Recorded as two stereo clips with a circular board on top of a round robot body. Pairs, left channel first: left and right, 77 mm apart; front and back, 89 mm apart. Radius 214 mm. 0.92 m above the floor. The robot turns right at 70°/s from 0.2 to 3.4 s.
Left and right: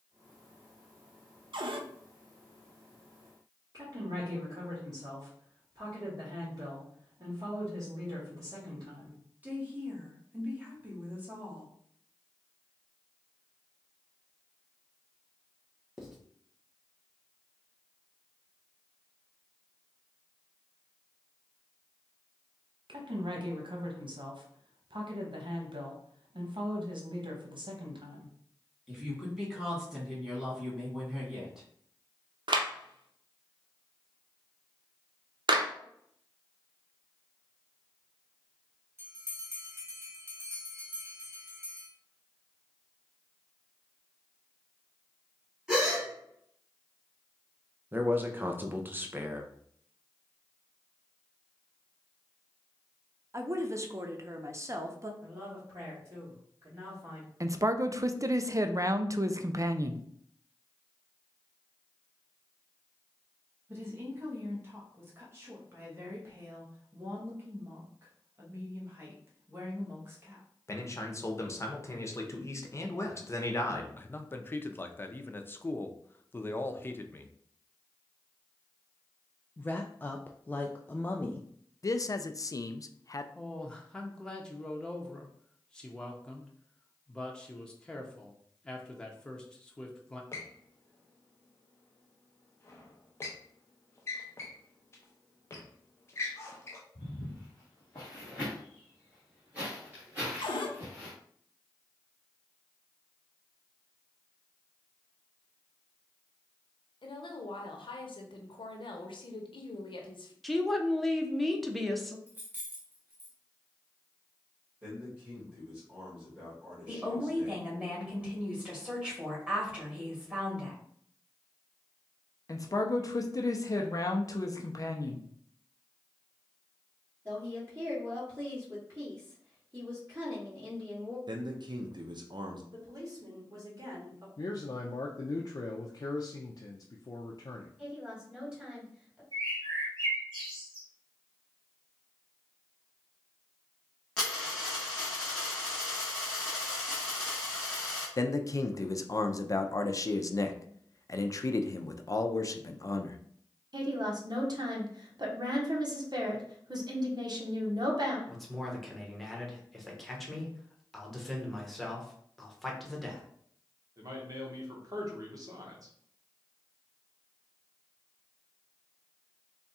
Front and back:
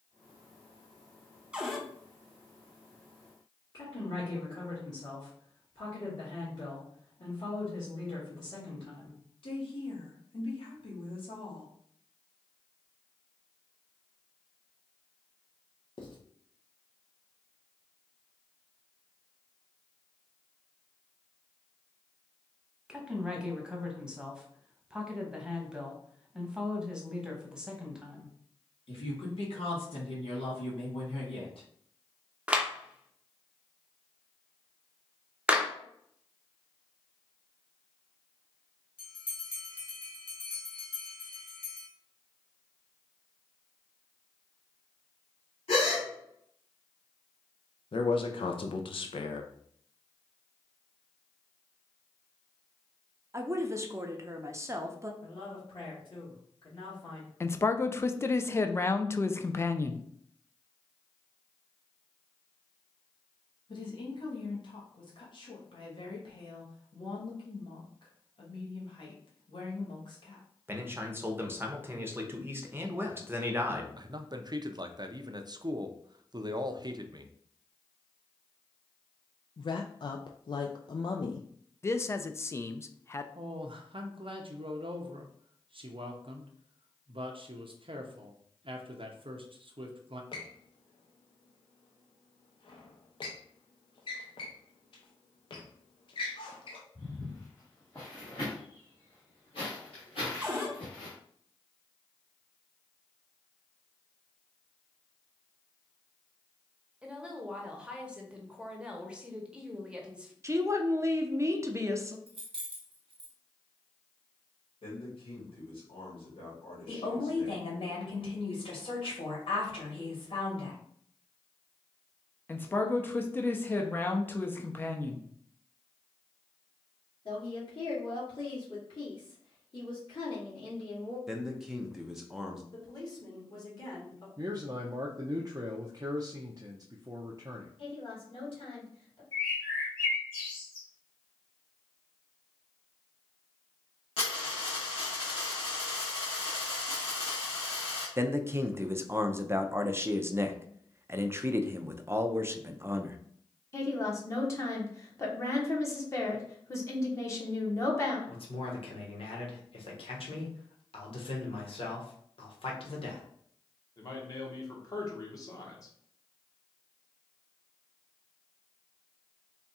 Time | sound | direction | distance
1.5 | a cupboard door | 100° right | 0.5 m
3.7 | a woman speaking | 45° right | 1.7 m
9.4 | a woman speaking | 20° right | 1.6 m
16.0 | writing | 5° right | 1.3 m
22.9 | a woman speaking | 100° right | 1.0 m
28.9 | a woman speaking | 5° right | 2 m
32.5 | a clap | 105° right | 0.7 m
39.0 | a bell | 30° right | 1.6 m
45.7 | a gasp | 10° right | 2.5 m
47.9 | a man speaking | 25° right | 0.6 m
53.3 | a woman speaking | 130° right | 0.8 m
55.2 | a man speaking | 40° right | 2.0 m
57.4 | a man speaking | 55° right | 0.6 m
63.7 | a woman speaking | 30° right | 1.2 m
70.7 | a man speaking | 125° left | 1.0 m
74.0 | a man speaking | 150° left | 0.6 m
79.6 | a woman speaking | 25° left | 0.5 m
81.8 | a man speaking | 55° left | 0.5 m
83.3 | a man speaking | 170° left | 0.7 m
90.3 | a squeak | 30° left | 0.6 m
97.0 | footsteps | 95° left | 1.1 m
100.4 | a cupboard door | 110° left | 0.6 m
107.0 | a woman speaking | 100° left | 0.9 m
110.4 | a woman speaking | straight behind | 0.9 m
112.3 | keys jangling | 155° right | 0.5 m
114.8 | a man speaking | 10° right | 1.8 m
116.9 | a woman speaking | 15° right | 2.5 m
122.5 | a man speaking | 60° left | 0.8 m
127.2 | a woman speaking | 30° right | 2.0 m
131.3 | a man speaking | 95° right | 0.7 m
132.7 | a woman speaking | 45° right | 1.9 m
134.4 | a man speaking | 125° left | 0.5 m
137.8 | a woman speaking | 10° right | 2.5 m
139.3 | a bird | 65° right | 1.8 m
144.2 | a dropped coin | 15° left | 0.5 m
148.2 | a man speaking | 125° left | 0.6 m
153.7 | a woman speaking | 60° right | 1.2 m
158.3 | a man speaking | 5° left | 1.3 m
164.0 | a man speaking | 50° right | 1.4 m